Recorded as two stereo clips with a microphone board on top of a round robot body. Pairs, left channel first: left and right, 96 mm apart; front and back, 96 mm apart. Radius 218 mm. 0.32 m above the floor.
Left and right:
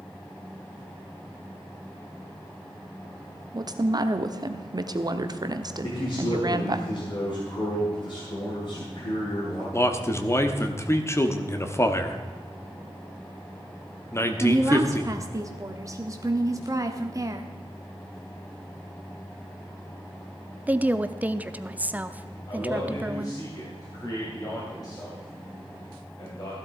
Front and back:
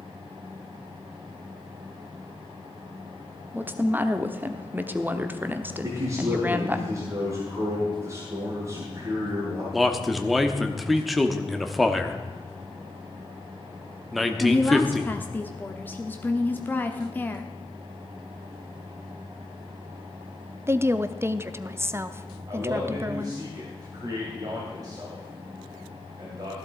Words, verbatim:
What's the matter with him? Mitzi wondered for an instant, and he ran back. Lost his wife and three children in a fire. nineteen fifty. When he last passed these borders, he was bringing his bride from Ayr. They deal with danger to myself, interrupted Berwin.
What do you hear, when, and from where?
3.5 s a woman speaking: 115° right, 1.3 m
5.8 s a man speaking: 125° left, 7.5 m
9.7 s a man speaking: 90° left, 1.5 m
14.4 s a woman speaking: 60° right, 1.2 m
20.7 s a woman speaking: 145° right, 0.9 m
22.5 s a man speaking: 135° left, 4 m